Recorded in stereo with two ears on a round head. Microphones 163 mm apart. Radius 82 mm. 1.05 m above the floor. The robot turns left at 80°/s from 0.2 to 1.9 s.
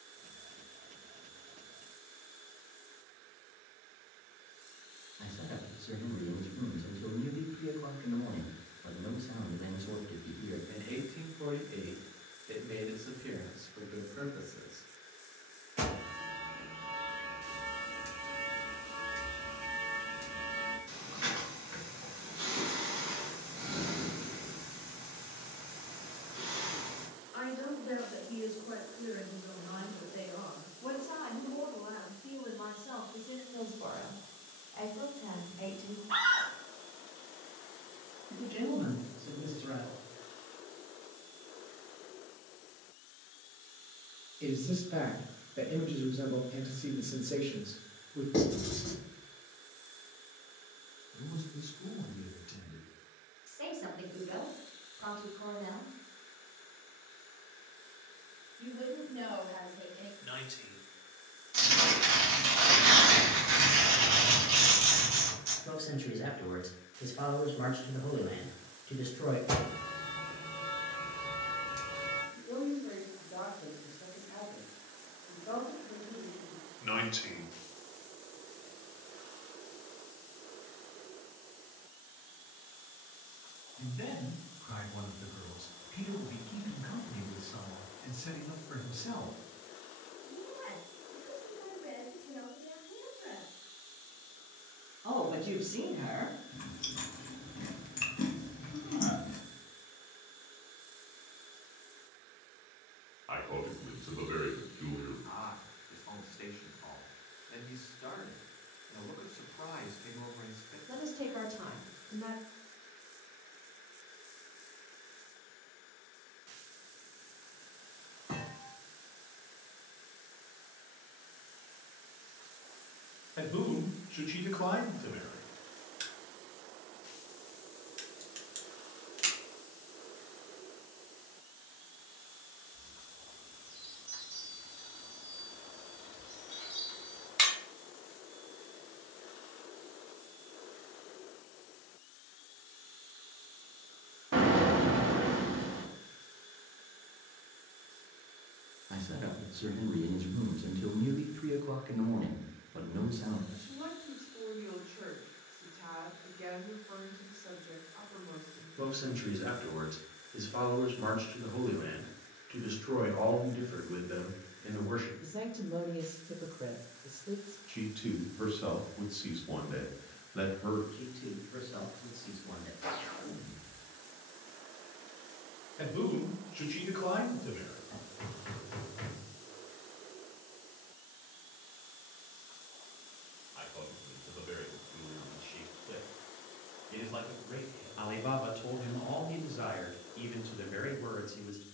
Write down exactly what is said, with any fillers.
I sat up, Sir Henry in his rooms until nearly three o'clock in the morning, but no sound of any sort could be heard. In eighteen forty-eight, it made its appearance for good purposes. I don't doubt that he is quite clear in his own mind that they are. Once I, the mortal, am feeling myself was in Hillsborough. April tenth, eighteen... The gentleman, said Missus Rattle. It is this fact that images resemble antecedent sensations with... Where was the school he had attended? Say something, Udo, prompted Coronel. You wouldn't know how to take any... Nineteen. Twelve centuries afterwards, his followers marched to the Holy Land to destroy... William heard Godfrey forsook his abbey. He felt it when he received... Nineteen. And then, cried one of the girls, Peter will be keeping company with someone and setting up for himself. Yes, just as I read the tales of Aunt Hannaford. Oh, but you've seen her. Huh. I caught a glimpse of a very peculiar... Ah, his own station call. Then he started, and a look of surprise came over his face. Let us take our time. Not... And whom should she decline to marry? I sat up with Sir Henry in his rooms until nearly three o'clock in the morning, but no sound. She went to explore the old church, said Tad, again referring to the subject uppermost in... Twelve centuries afterwards, his followers marched to the Holy Land to destroy all who differed with them in the worship. The sanctimonious hypocrite, the slick... She too herself would cease one day. Let her... She too herself would cease one day. And whom should she decline to marry? I caught a glimpse of a very peculiarly shaped cliff. It is like a great head. Ali Baba told him all he desired, even to the very words he was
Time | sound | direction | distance
5.2 | a man speaking | 55° left (ahead or behind) | 1.3 m
10.7 | a man speaking | 55° right (ahead or behind) | 1.1 m
15.8 | an alarm | 35° right (ahead or behind) | 0.9 m
20.9 | breathing | 25° right (ahead or behind) | 1.7 m
27.3 | a woman speaking | 60° left (ahead or behind) | 1.3 m
30.8 | a woman speaking | 25° left (ahead or behind) | 0.7 m
33.5 | a woman speaking | 50° left (ahead or behind) | 1.2 m
36.1 | a scream | 65° right (ahead or behind) | 1.3 m
38.3 | a man speaking | 25° right (ahead or behind) | 1.7 m
44.4 | a man speaking | 50° right (ahead or behind) | 1.2 m
48.3 | writing | 60° left (ahead or behind) | 1.3 m
51.1 | a man speaking | 50° left (ahead or behind) | 1.0 m
53.5 | a woman speaking | 85° right | 1.1 m
58.6 | a woman speaking | 35° right (ahead or behind) | 1.4 m
60.2 | a man speaking | 55° left (ahead or behind) | 0.8 m
61.5 | tearing paper | 75° right (ahead or behind) | 0.7 m
65.7 | a man speaking | 25° left (ahead or behind) | 0.9 m
69.5 | an alarm | 20° right (ahead or behind) | 0.9 m
72.3 | a man speaking | 35° left (ahead or behind) | 0.8 m
76.8 | a man speaking | 65° left (ahead or behind) | 0.7 m
83.8 | a man speaking | 60° left (ahead or behind) | 1.4 m
90.2 | a woman speaking | 5° right (ahead or behind) | 1.3 m
95.0 | a man speaking | 25° right (ahead or behind) | 1.6 m
96.5 | chewing | 40° left (ahead or behind) | 0.5 m
103.3 | a man speaking | 20° right (ahead or behind) | 0.9 m
105.2 | a man speaking | 55° left (ahead or behind) | 0.7 m
110.9 | a woman speaking | 20° right (ahead or behind) | 0.6 m
118.3 | a thud | 35° right (ahead or behind) | 1.2 m
123.4 | a man speaking | 70° left (ahead or behind) | 0.9 m
126.0 | a crack | 40° right (ahead or behind) | 0.6 m
132.7 | a chime | 30° right (ahead or behind) | 1.5 m
137.4 | breaking glass | centre (ahead or behind) | 0.8 m
144.3 | an explosion | 65° right (ahead or behind) | 0.6 m
148.9 | a man speaking | 55° right (ahead or behind) | 0.6 m
153.5 | a woman speaking | 30° right (ahead or behind) | 1.3 m
158.8 | a man speaking | 45° right (ahead or behind) | 0.9 m
165.2 | a woman speaking | 25° right (ahead or behind) | 0.6 m
167.7 | a man speaking | 5° right (ahead or behind) | 0.8 m
170.9 | a man speaking | 65° left (ahead or behind) | 1.5 m
172.8 | a whoosh | 55° left (ahead or behind) | 1.3 m
175.8 | a man speaking | 50° left (ahead or behind) | 0.9 m
177.9 | knocking | 60° left (ahead or behind) | 1.2 m
183.6 | a man speaking | 10° right (ahead or behind) | 1.1 m
188.0 | a man speaking | 40° left (ahead or behind) | 0.6 m